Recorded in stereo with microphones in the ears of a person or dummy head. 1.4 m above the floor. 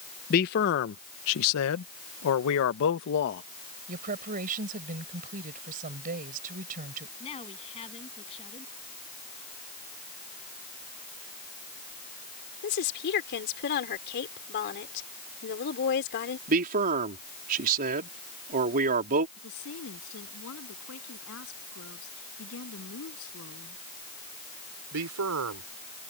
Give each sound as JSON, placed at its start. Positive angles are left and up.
{"t": 0.3, "sound": "a man speaking", "side_deg": 50}
{"t": 3.9, "sound": "a woman speaking", "side_deg": -45}
{"t": 7.2, "sound": "a woman speaking", "side_deg": 35}
{"t": 12.6, "sound": "a woman speaking", "side_deg": 55}
{"t": 16.5, "sound": "a man speaking", "side_deg": -50}
{"t": 19.4, "sound": "a woman speaking", "side_deg": 75}
{"t": 24.9, "sound": "a man speaking", "side_deg": -85}